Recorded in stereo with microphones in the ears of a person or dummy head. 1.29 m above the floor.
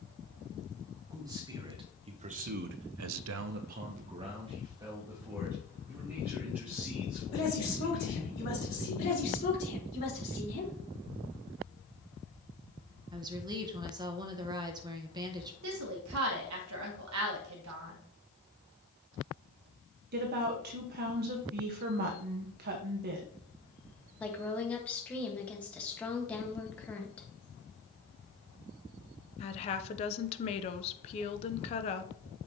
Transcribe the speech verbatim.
Whose spirit he pursued, as down upon the ground he fell before it. Your nature intercedes for But as you spoke to him, you must have seen But as you spoke to him, you must have seen him? I was relieved when I saw one of the rides wearing a bandage. Cicely caught it after Uncle Alec had gone. Get about two pounds of beef or mutton, cut and bit. Like rowing upstream against a strong downward current. Add half a dozen tomatoes, peeled and cut up,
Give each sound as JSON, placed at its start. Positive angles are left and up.
{"t": 1.1, "sound": "a man speaking", "side_deg": -15, "distance_m": 1.7}
{"t": 7.3, "sound": "a woman speaking", "side_deg": 40, "distance_m": 3.0}
{"t": 9.0, "sound": "a woman speaking", "side_deg": 40, "distance_m": 4.5}
{"t": 13.1, "sound": "a woman speaking", "side_deg": -20, "distance_m": 1.1}
{"t": 15.6, "sound": "a woman speaking", "side_deg": -75, "distance_m": 1.7}
{"t": 20.1, "sound": "a woman speaking", "side_deg": -45, "distance_m": 1.4}
{"t": 24.2, "sound": "a woman speaking", "side_deg": 10, "distance_m": 1.5}
{"t": 29.4, "sound": "a woman speaking", "side_deg": 35, "distance_m": 0.7}